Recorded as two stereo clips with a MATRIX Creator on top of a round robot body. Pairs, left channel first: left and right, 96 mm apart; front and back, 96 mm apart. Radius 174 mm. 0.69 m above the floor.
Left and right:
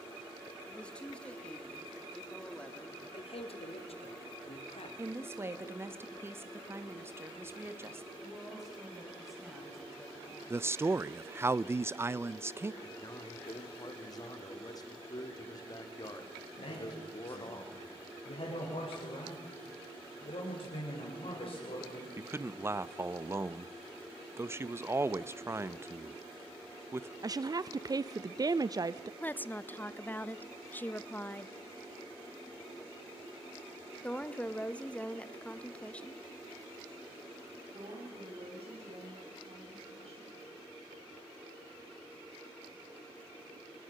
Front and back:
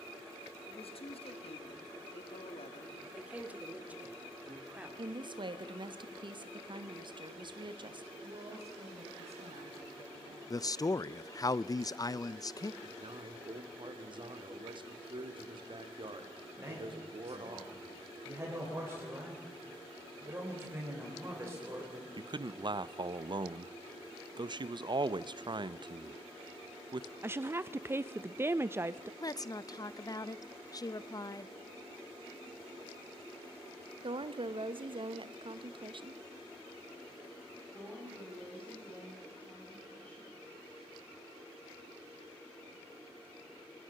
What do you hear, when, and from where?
0.7 s a man speaking: 10° left, 2 m
3.1 s a man speaking: 105° left, 2.5 m
5.0 s a woman speaking: 150° right, 1.7 m
8.2 s a woman speaking: 175° right, 6.5 m
10.5 s a man speaking: 35° right, 0.5 m
12.8 s a man speaking: 140° left, 2.0 m
16.6 s a man speaking: 115° left, 4.5 m
22.2 s a man speaking: 150° right, 0.7 m
27.2 s a woman speaking: 125° right, 0.5 m
29.2 s a woman speaking: 25° left, 0.7 m
34.0 s a woman speaking: 165° left, 1.1 m
37.7 s a woman speaking: 75° right, 6.5 m